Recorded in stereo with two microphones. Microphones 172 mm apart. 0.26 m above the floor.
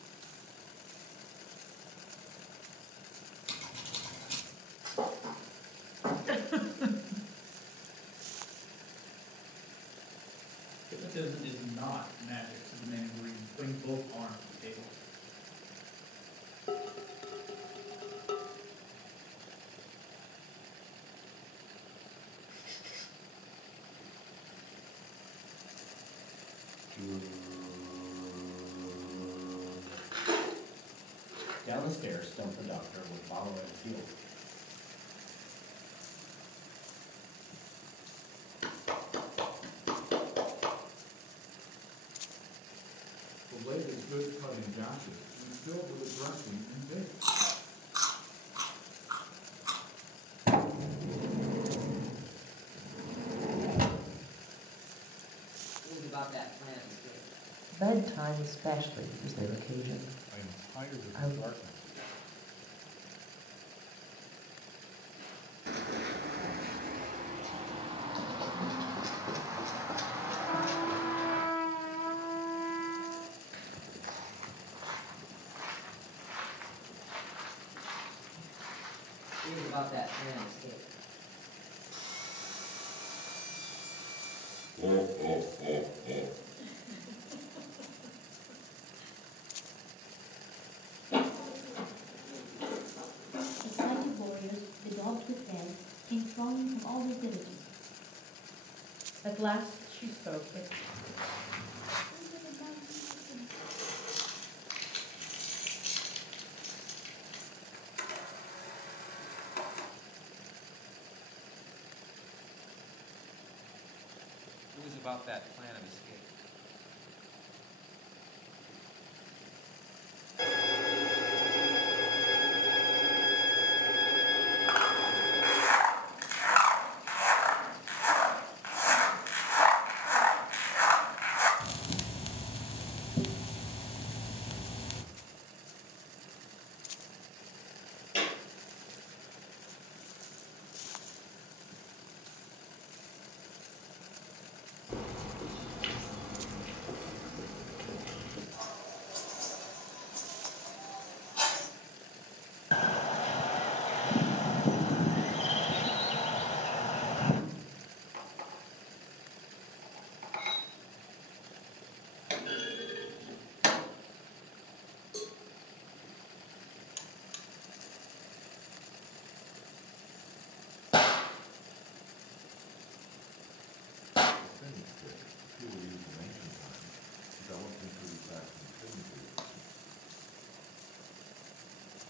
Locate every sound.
3.5 s scissors: 35° left (ahead or behind), 4 m
4.8 s a thud: 25° right (ahead or behind), 2.5 m
6.3 s a giggle: 5° left (ahead or behind), 1.1 m
10.9 s a man speaking: 10° left (ahead or behind), 4.5 m
16.7 s dishes clattering: 30° left (ahead or behind), 0.7 m
22.5 s a squeak: 50° right (ahead or behind), 2 m
26.9 s singing: 30° right (ahead or behind), 2 m
29.9 s cutlery clinking: 30° right (ahead or behind), 1.7 m
31.6 s a man speaking: 35° left (ahead or behind), 1.9 m
38.6 s a clap: 45° left (ahead or behind), 2.5 m
43.5 s a man speaking: 30° right (ahead or behind), 3 m
47.2 s chewing: 20° right (ahead or behind), 1.3 m
50.5 s a sliding door: 50° right (ahead or behind), 1.1 m
55.8 s a man speaking: 25° left (ahead or behind), 4.5 m
57.7 s a woman speaking: 20° right (ahead or behind), 1.2 m
60.3 s a man speaking: 20° left (ahead or behind), 1.1 m
62.0 s a gunshot: 55° right (ahead or behind), 2.5 m
65.7 s running footsteps: 75° right (ahead or behind), 0.9 m; by 71.5 s 10° right (ahead or behind), 3 m
70.5 s a trumpet: 45° left (ahead or behind), 1.7 m
73.5 s footsteps: 70° right (ahead or behind), 0.6 m; by 80.4 s centre (ahead or behind), 5.5 m
79.4 s a man speaking: 10° left (ahead or behind), 4.5 m
81.9 s sawing: 25° right (ahead or behind), 3 m
84.8 s laughter: 40° right (ahead or behind), 2 m
86.4 s a giggle: 10° right (ahead or behind), 4 m
91.1 s a door slam: 10° left (ahead or behind), 5.5 m
93.6 s a woman speaking: 45° left (ahead or behind), 1.6 m
99.2 s a woman speaking: 10° right (ahead or behind), 1.2 m
100.7 s footsteps: 35° left (ahead or behind), 2.5 m; by 102.0 s 20° left (ahead or behind), 3.5 m
102.1 s a woman speaking: 25° left (ahead or behind), 1.2 m
103.5 s keys jangling: 35° left (ahead or behind), 2.0 m
107.7 s a camera shutter: 65° left (ahead or behind), 1.6 m
114.7 s a man speaking: 5° right (ahead or behind), 1.2 m
120.4 s a violin: 20° left (ahead or behind), 1.4 m
124.7 s a zipper: 15° left (ahead or behind), 1.8 m
131.6 s a thud: 35° left (ahead or behind), 0.7 m
138.2 s a clap: 35° left (ahead or behind), 4.5 m
144.9 s a bird: 10° right (ahead or behind), 3 m
148.5 s scissors: 10° left (ahead or behind), 5.5 m
152.7 s a bird: 40° left (ahead or behind), 0.7 m
158.1 s a running tap: 55° right (ahead or behind), 1.5 m
160.4 s cutlery clinking: 5° left (ahead or behind), 2.5 m
162.3 s a clunk: 45° right (ahead or behind), 1.7 m
165.1 s a cowbell: centre (ahead or behind), 5.5 m
167.0 s a buzzer: 40° left (ahead or behind), 1.0 m
170.9 s a gunshot: 30° left (ahead or behind), 0.8 m
174.4 s a man speaking: 15° left (ahead or behind), 1.3 m
179.4 s tapping: 35° left (ahead or behind), 0.9 m